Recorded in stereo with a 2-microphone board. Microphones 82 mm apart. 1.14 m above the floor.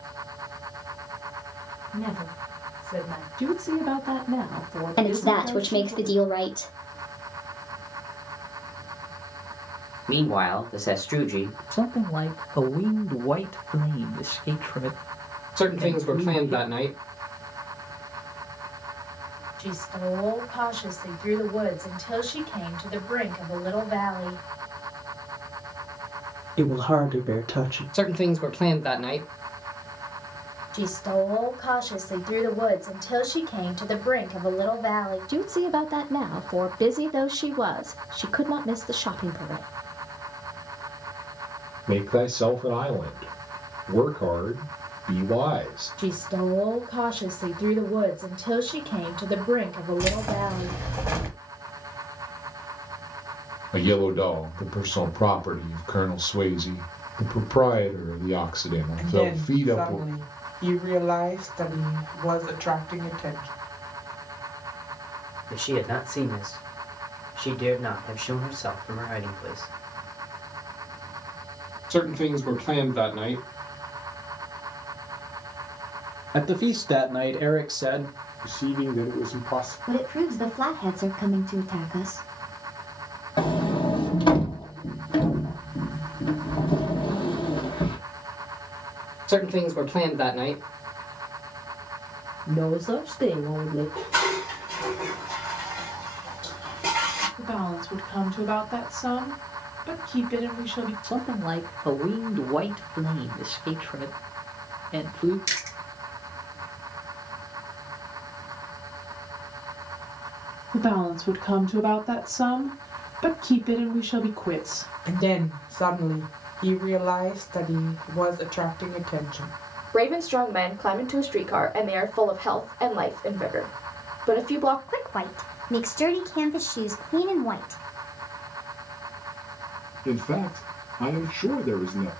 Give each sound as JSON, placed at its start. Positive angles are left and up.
{"t": 1.9, "sound": "a woman speaking", "side_deg": 10, "distance_m": 2.5}
{"t": 3.4, "sound": "a woman speaking", "side_deg": -45, "distance_m": 1.3}
{"t": 5.0, "sound": "a woman speaking", "side_deg": 60, "distance_m": 0.7}
{"t": 10.1, "sound": "a man speaking", "side_deg": 40, "distance_m": 0.9}
{"t": 11.7, "sound": "a man speaking", "side_deg": 30, "distance_m": 0.5}
{"t": 15.6, "sound": "a man speaking", "side_deg": -15, "distance_m": 1.4}
{"t": 19.6, "sound": "a woman speaking", "side_deg": 5, "distance_m": 2.5}
{"t": 26.6, "sound": "a woman speaking", "side_deg": -40, "distance_m": 1.2}
{"t": 27.9, "sound": "a man speaking", "side_deg": 5, "distance_m": 0.7}
{"t": 30.7, "sound": "a woman speaking", "side_deg": 50, "distance_m": 0.9}
{"t": 35.3, "sound": "a woman speaking", "side_deg": -50, "distance_m": 0.5}
{"t": 41.9, "sound": "a man speaking", "side_deg": -55, "distance_m": 0.9}
{"t": 46.0, "sound": "a woman speaking", "side_deg": -65, "distance_m": 0.8}
{"t": 50.0, "sound": "keys jangling", "side_deg": -35, "distance_m": 1.0}
{"t": 53.7, "sound": "a man speaking", "side_deg": 55, "distance_m": 0.9}
{"t": 59.0, "sound": "a woman speaking", "side_deg": -15, "distance_m": 1.9}
{"t": 65.5, "sound": "a man speaking", "side_deg": 10, "distance_m": 2.5}
{"t": 71.9, "sound": "a man speaking", "side_deg": -5, "distance_m": 1.7}
{"t": 76.3, "sound": "a man speaking", "side_deg": -55, "distance_m": 0.7}
{"t": 78.4, "sound": "a man speaking", "side_deg": 55, "distance_m": 0.6}
{"t": 79.9, "sound": "a woman speaking", "side_deg": -30, "distance_m": 0.9}
{"t": 83.4, "sound": "a sliding door", "side_deg": 80, "distance_m": 0.6}
{"t": 89.3, "sound": "a man speaking", "side_deg": -20, "distance_m": 1.8}
{"t": 92.5, "sound": "a woman speaking", "side_deg": 5, "distance_m": 0.8}
{"t": 94.0, "sound": "dishes clattering", "side_deg": -20, "distance_m": 2.0}
{"t": 97.4, "sound": "a woman speaking", "side_deg": 5, "distance_m": 1.5}
{"t": 101.0, "sound": "a man speaking", "side_deg": -15, "distance_m": 0.7}
{"t": 105.5, "sound": "chewing", "side_deg": -35, "distance_m": 1.2}
{"t": 110.7, "sound": "a woman speaking", "side_deg": -40, "distance_m": 1.3}
{"t": 115.0, "sound": "a woman speaking", "side_deg": 60, "distance_m": 1.0}
{"t": 119.9, "sound": "a woman speaking", "side_deg": -35, "distance_m": 0.8}
{"t": 124.9, "sound": "a woman speaking", "side_deg": 30, "distance_m": 0.6}
{"t": 130.1, "sound": "a man speaking", "side_deg": 15, "distance_m": 2.0}